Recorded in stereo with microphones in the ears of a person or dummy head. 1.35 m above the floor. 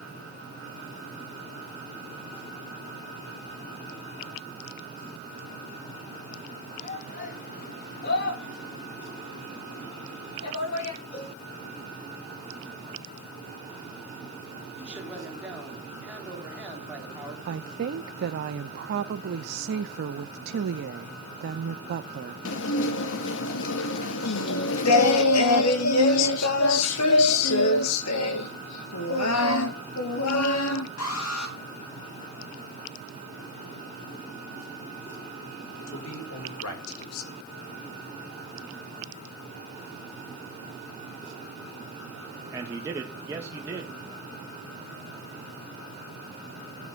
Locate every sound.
6.8 s a shout: 45° left (ahead or behind), 2.5 m; by 11.0 s 85° left, 3.5 m
11.1 s a cowbell: 40° left (ahead or behind), 6.5 m
14.8 s a man speaking: 5° right (ahead or behind), 3.5 m
17.5 s a woman speaking: 55° right (ahead or behind), 0.8 m
22.4 s dishes clattering: 70° left (ahead or behind), 1.5 m
24.2 s singing: 75° left (ahead or behind), 1.6 m
31.0 s an alarm: 75° left (ahead or behind), 4.5 m
35.8 s a man speaking: 85° left, 5 m
42.5 s a man speaking: 15° right (ahead or behind), 1.6 m